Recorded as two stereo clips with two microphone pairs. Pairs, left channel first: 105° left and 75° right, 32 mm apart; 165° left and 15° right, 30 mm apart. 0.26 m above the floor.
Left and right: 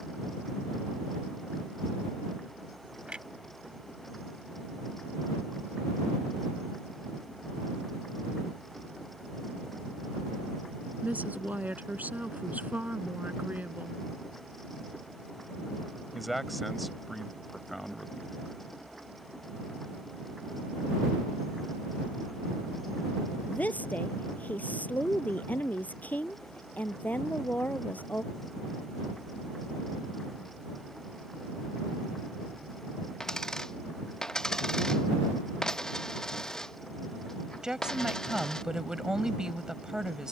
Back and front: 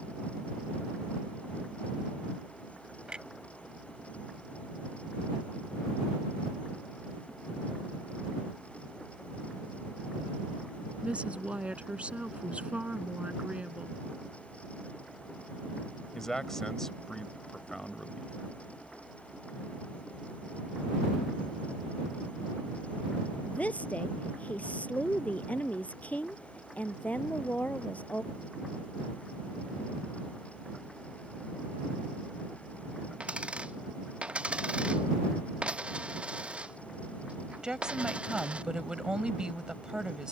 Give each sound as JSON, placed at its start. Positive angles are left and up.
{"t": 3.1, "sound": "a clunk", "azimuth_deg": -50}
{"t": 11.0, "sound": "a woman speaking", "azimuth_deg": -55}
{"t": 16.1, "sound": "a man speaking", "azimuth_deg": -170}
{"t": 23.4, "sound": "a woman speaking", "azimuth_deg": 130}
{"t": 33.2, "sound": "a dropped coin", "azimuth_deg": 35}
{"t": 37.6, "sound": "a woman speaking", "azimuth_deg": -35}